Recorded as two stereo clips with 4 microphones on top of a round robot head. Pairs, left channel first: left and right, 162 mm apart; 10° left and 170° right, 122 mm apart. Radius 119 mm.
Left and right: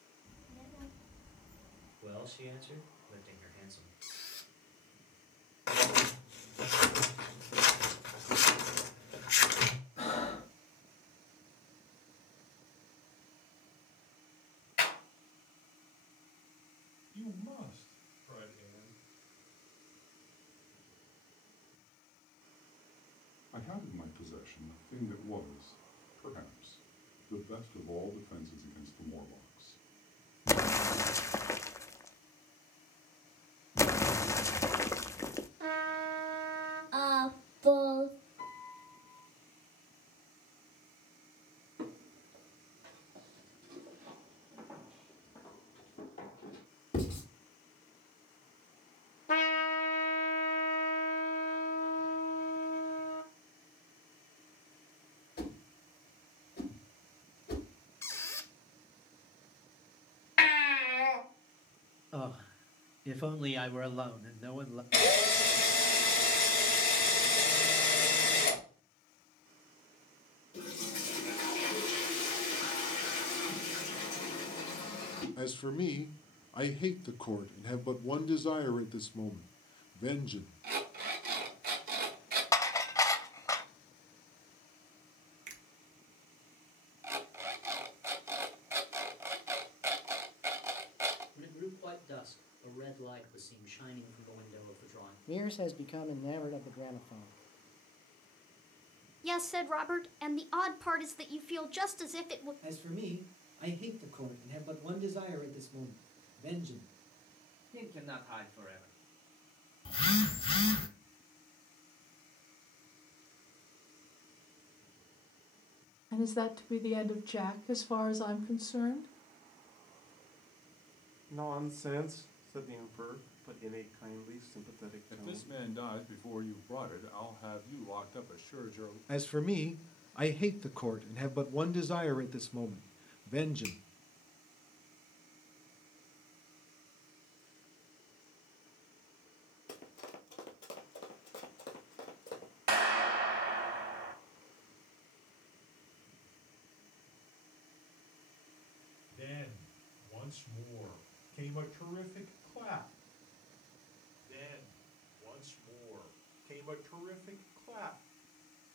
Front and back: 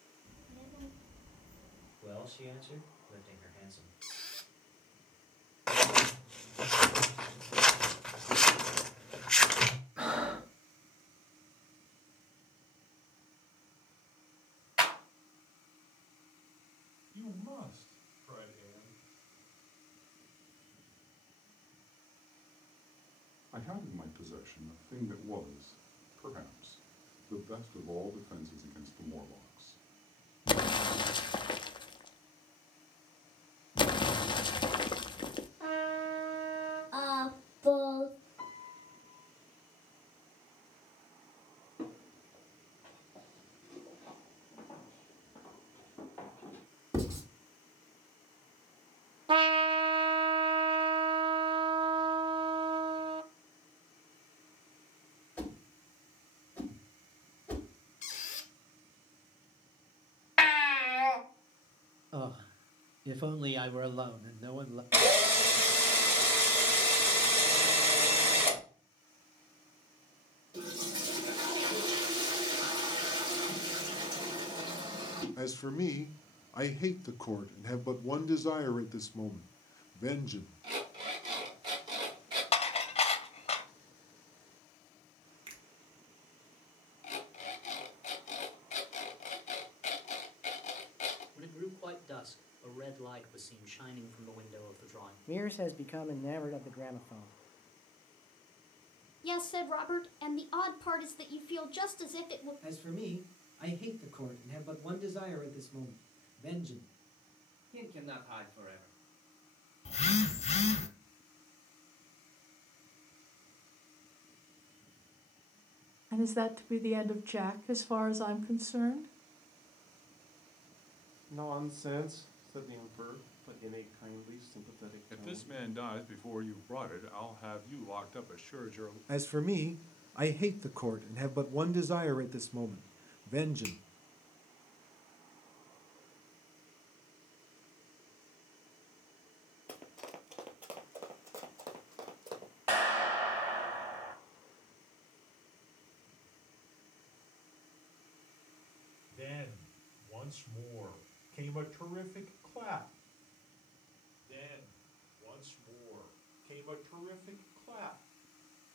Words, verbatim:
Never. Well, she answered, lifting her handsome. You must, cried Anne. I had in my possession a thing that was, perhaps, the best of all defenses against the Morlocks. Apple. Oh, if only I were alone and no one loved. As for me, I hate the court and have but one desire at this moment, vengeance. When it grew quite dusk, a red light was seen shining from the window of the drawing. Mears has become enamored of the gramophone. Yes, said Robert, and the odd part is that you feel just as if it would... As for me, I hate the court and have but one desire at this moment, vengeance. He cannot hide forever. And is that to be the end of Jack, as far as I'm concerned? Nonsense, said the Emperor, but in a kindly, sympathetic tone. If this man dies before you've brought it, I'll have you locked up as sure as you're... As for me, I hate the court and have but one desire at this moment, vengeance. Then, once more, came a terrific clap. Then, once more, came a terrific clap.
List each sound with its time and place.
0.2 s a child speaking: 165° left, 1.1 m
2.0 s a man speaking: 85° right, 2 m
4.0 s a squeak: 90° left, 1.1 m
5.7 s scissors: 90° left, 0.5 m
10.0 s breathing: 110° left, 0.8 m
14.8 s a clap: 100° left, 3 m
17.1 s a man speaking: 120° left, 3.5 m
23.5 s a man speaking: 125° left, 1.5 m
30.5 s an explosion: 25° left, 0.5 m
35.6 s a trumpet: 90° right, 1.9 m
36.9 s singing: 100° right, 1.7 m
38.4 s a piano: 85° left, 2.5 m
41.8 s footsteps: 90° right, 1.8 m; by 46.7 s 80° left, 1.1 m
46.9 s writing: 125° left, 3 m
49.3 s a trumpet: 140° left, 0.5 m
55.4 s a whoosh: 85° left, 3 m
58.0 s a squeak: 15° left, 0.7 m
60.4 s a baby crying: 95° left, 3 m
62.1 s a man speaking: 175° right, 0.6 m
64.9 s a drill: 120° left, 2 m
70.5 s a toilet flushing: 135° left, 1.9 m
75.4 s a man speaking: 50° left, 0.7 m
80.6 s an alarm clock: 115° right, 1.5 m
82.5 s dishes clattering: 25° left, 0.8 m
85.5 s a finger snap: 125° right, 1.0 m
87.0 s an alarm clock: 15° right, 0.8 m
91.3 s a man speaking: 100° left, 2.5 m
95.3 s a man speaking: 70° left, 0.6 m
99.2 s a woman speaking: straight ahead, 0.8 m
102.6 s a man speaking: 90° right, 1.7 m
107.7 s a man speaking: 150° right, 1.1 m
109.8 s a phone buzzing: 35° left, 0.8 m
116.1 s a woman speaking: 135° left, 0.8 m
121.3 s a man speaking: 150° right, 1.1 m
125.1 s a man speaking: 85° left, 0.7 m
129.1 s a man speaking: 165° left, 0.6 m
133.6 s a finger snap: 75° left, 1.3 m
139.7 s running footsteps: 80° left, 0.9 m; by 142.5 s 140° left, 1.8 m
142.7 s a clap: 100° right, 2.5 m
149.1 s a man speaking: 105° left, 3 m
154.2 s a man speaking: 150° right, 1.5 m